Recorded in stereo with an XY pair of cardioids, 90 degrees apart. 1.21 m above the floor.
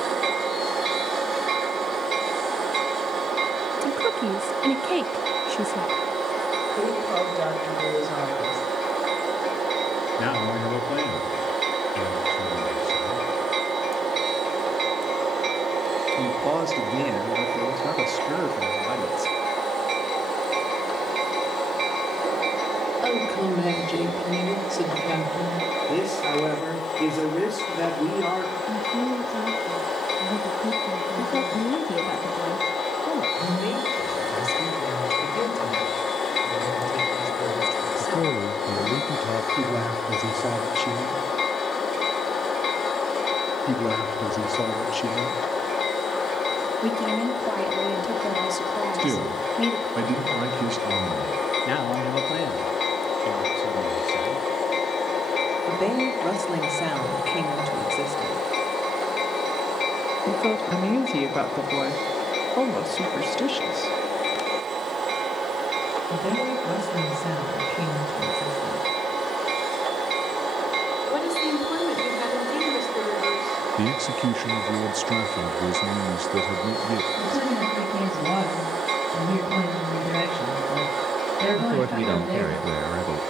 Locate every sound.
3.8 s a woman speaking: 70° right, 1.0 m; by 6.0 s 15° left, 1.6 m
6.8 s a woman speaking: 30° right, 6.5 m
10.2 s a man speaking: 65° left, 3 m
16.2 s a man speaking: 20° right, 1.7 m
23.0 s a woman speaking: 10° right, 4 m
25.9 s a man speaking: straight ahead, 3.5 m
28.7 s a woman speaking: 10° left, 1.8 m
31.2 s a woman speaking: 45° left, 2 m
33.4 s a woman speaking: 55° left, 4 m
38.0 s a man speaking: 55° left, 0.9 m
39.6 s a man speaking: 10° right, 2.5 m
43.7 s a man speaking: 25° left, 2.5 m
46.8 s a woman speaking: 10° left, 3 m
48.9 s a man speaking: 45° right, 2.5 m
51.6 s a man speaking: 70° left, 1.5 m
55.7 s a woman speaking: 5° right, 2.5 m
60.3 s a woman speaking: 15° left, 2.0 m
66.1 s a woman speaking: 5° right, 9 m
71.1 s a woman speaking: 20° left, 4 m
73.8 s a man speaking: 65° right, 0.5 m
77.2 s a woman speaking: 20° right, 8 m
81.6 s a man speaking: 60° right, 0.7 m